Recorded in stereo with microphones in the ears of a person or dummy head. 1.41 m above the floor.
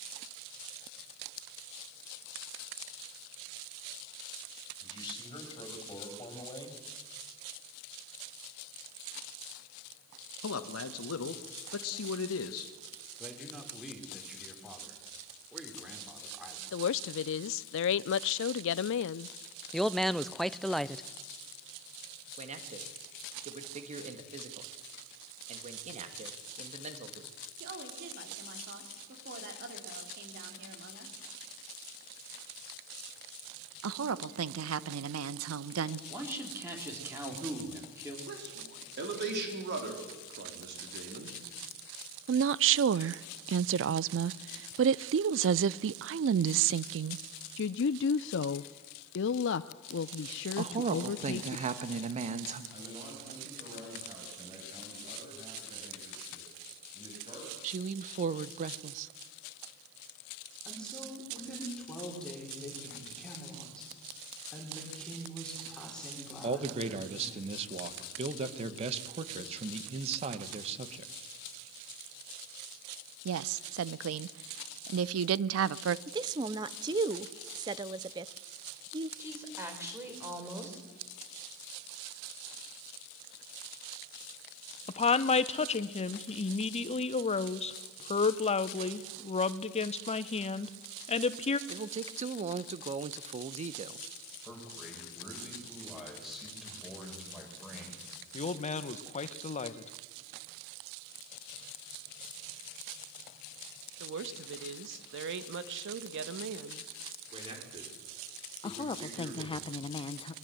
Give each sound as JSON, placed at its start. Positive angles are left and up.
{"t": 4.8, "sound": "a man speaking", "side_deg": 25, "distance_m": 6.0}
{"t": 10.4, "sound": "a man speaking", "side_deg": 85, "distance_m": 1.3}
{"t": 13.2, "sound": "a man speaking", "side_deg": -5, "distance_m": 3.5}
{"t": 16.7, "sound": "a woman speaking", "side_deg": 75, "distance_m": 0.5}
{"t": 19.7, "sound": "a man speaking", "side_deg": 0, "distance_m": 0.5}
{"t": 22.4, "sound": "a man speaking", "side_deg": -40, "distance_m": 2.0}
{"t": 27.6, "sound": "a woman speaking", "side_deg": -55, "distance_m": 4.0}
{"t": 33.8, "sound": "a woman speaking", "side_deg": -80, "distance_m": 1.0}
{"t": 36.1, "sound": "a man speaking", "side_deg": -10, "distance_m": 4.0}
{"t": 38.3, "sound": "a man speaking", "side_deg": -65, "distance_m": 4.0}
{"t": 42.3, "sound": "a woman speaking", "side_deg": -65, "distance_m": 0.6}
{"t": 47.6, "sound": "a woman speaking", "side_deg": 65, "distance_m": 0.6}
{"t": 50.6, "sound": "a woman speaking", "side_deg": -40, "distance_m": 1.2}
{"t": 52.7, "sound": "a man speaking", "side_deg": -30, "distance_m": 7.0}
{"t": 57.6, "sound": "a woman speaking", "side_deg": -40, "distance_m": 0.8}
{"t": 60.6, "sound": "a woman speaking", "side_deg": 5, "distance_m": 5.0}
{"t": 66.4, "sound": "a man speaking", "side_deg": -30, "distance_m": 1.5}
{"t": 73.2, "sound": "a woman speaking", "side_deg": -75, "distance_m": 0.7}
{"t": 76.1, "sound": "a woman speaking", "side_deg": -20, "distance_m": 0.8}
{"t": 79.2, "sound": "a woman speaking", "side_deg": -15, "distance_m": 4.0}
{"t": 84.9, "sound": "a woman speaking", "side_deg": 35, "distance_m": 0.9}
{"t": 91.7, "sound": "a man speaking", "side_deg": -35, "distance_m": 0.8}
{"t": 94.5, "sound": "a man speaking", "side_deg": -5, "distance_m": 8.0}
{"t": 98.3, "sound": "a man speaking", "side_deg": 40, "distance_m": 1.1}
{"t": 104.0, "sound": "a woman speaking", "side_deg": -75, "distance_m": 1.3}
{"t": 107.3, "sound": "a man speaking", "side_deg": -35, "distance_m": 5.0}
{"t": 108.6, "sound": "a woman speaking", "side_deg": 30, "distance_m": 0.7}